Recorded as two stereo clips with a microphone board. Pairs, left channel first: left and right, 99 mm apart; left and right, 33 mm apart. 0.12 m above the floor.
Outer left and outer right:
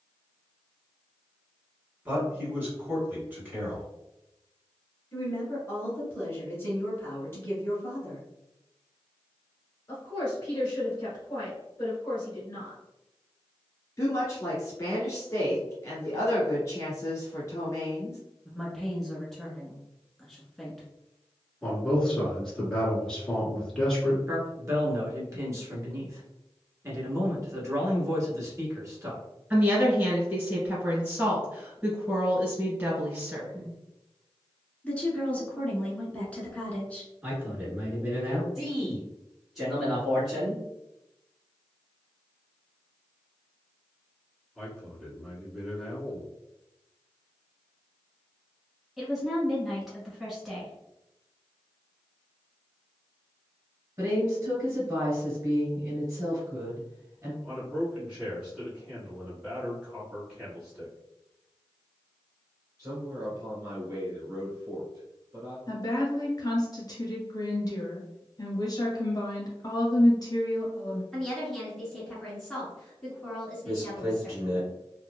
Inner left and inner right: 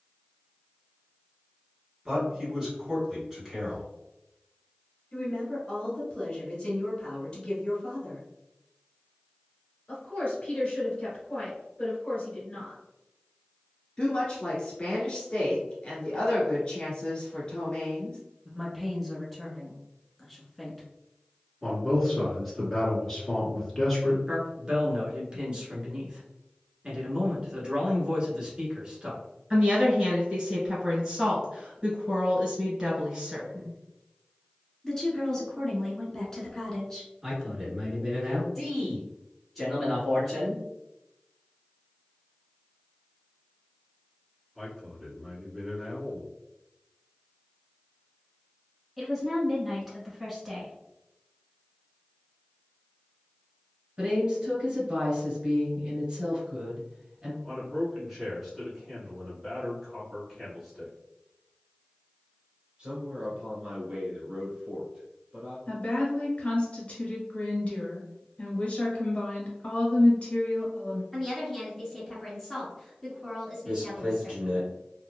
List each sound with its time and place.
2.0 s a man speaking: 20° right (ahead or behind), 2.0 m
5.1 s a woman speaking: 25° left (ahead or behind), 1.3 m
9.9 s a woman speaking: 30° left (ahead or behind), 1.4 m
14.0 s a woman speaking: 30° left (ahead or behind), 1.6 m
18.4 s a woman speaking: centre (ahead or behind), 1.3 m
21.6 s a man speaking: 5° left (ahead or behind), 1.4 m
24.3 s a man speaking: 30° right (ahead or behind), 1.1 m
29.5 s a woman speaking: 20° right (ahead or behind), 1.8 m
34.8 s a woman speaking: 15° left (ahead or behind), 1.2 m
37.2 s a man speaking: 20° right (ahead or behind), 1.3 m
38.5 s a man speaking: 5° right (ahead or behind), 1.5 m
44.5 s a man speaking: 5° left (ahead or behind), 1.5 m
49.0 s a woman speaking: centre (ahead or behind), 1.1 m
54.0 s a woman speaking: 35° right (ahead or behind), 1.7 m
57.4 s a man speaking: 10° right (ahead or behind), 1.7 m
62.8 s a man speaking: 35° right (ahead or behind), 1.5 m
65.7 s a woman speaking: 40° left (ahead or behind), 1.3 m
71.1 s a woman speaking: centre (ahead or behind), 1.4 m
73.7 s a man speaking: 35° right (ahead or behind), 1.8 m